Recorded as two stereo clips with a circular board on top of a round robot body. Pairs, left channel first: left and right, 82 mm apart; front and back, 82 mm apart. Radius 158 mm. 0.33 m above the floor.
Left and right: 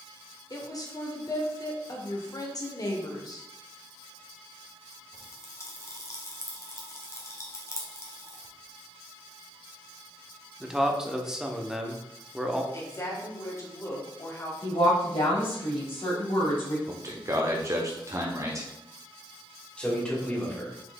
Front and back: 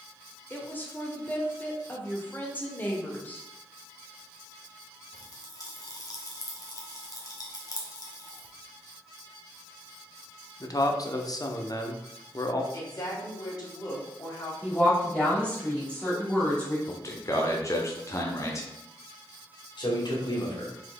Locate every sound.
0.5 s a woman speaking: 65° left, 2.0 m
5.1 s a pop: 40° left, 1.9 m
10.6 s a man speaking: 10° right, 1.2 m
12.7 s a woman speaking: 40° left, 3 m
14.6 s a woman speaking: 75° left, 2.5 m
16.9 s a man speaking: 45° right, 1.3 m
19.8 s a man speaking: 15° left, 2.5 m